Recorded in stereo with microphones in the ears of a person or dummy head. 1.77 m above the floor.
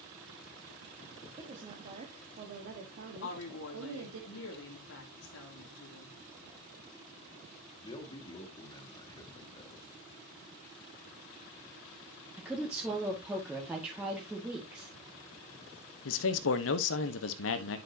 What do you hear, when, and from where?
1.4 s a woman speaking: 30° right (ahead or behind), 1.6 m; by 4.2 s 85° right, 1.6 m
3.2 s a woman speaking: 75° left (ahead or behind), 2.5 m
7.8 s a man speaking: 25° left (ahead or behind), 2 m
12.4 s a woman speaking: 5° right (ahead or behind), 1.9 m
16.1 s a man speaking: 80° left, 1.2 m